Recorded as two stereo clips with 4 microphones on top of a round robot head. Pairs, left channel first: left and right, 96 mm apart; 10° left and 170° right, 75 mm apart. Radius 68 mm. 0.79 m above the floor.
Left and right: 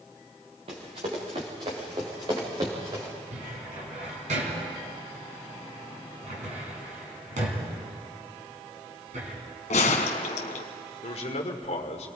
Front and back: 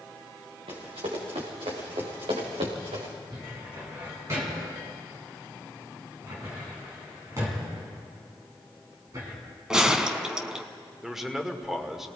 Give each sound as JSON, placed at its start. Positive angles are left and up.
{"t": 0.7, "sound": "running footsteps", "azimuth_deg": -135, "distance_m": 5.0}
{"t": 3.3, "sound": "a cupboard door", "azimuth_deg": -105, "distance_m": 3.5}
{"t": 9.7, "sound": "a gunshot", "azimuth_deg": 110, "distance_m": 1.4}
{"t": 11.0, "sound": "a man speaking", "azimuth_deg": 105, "distance_m": 2.0}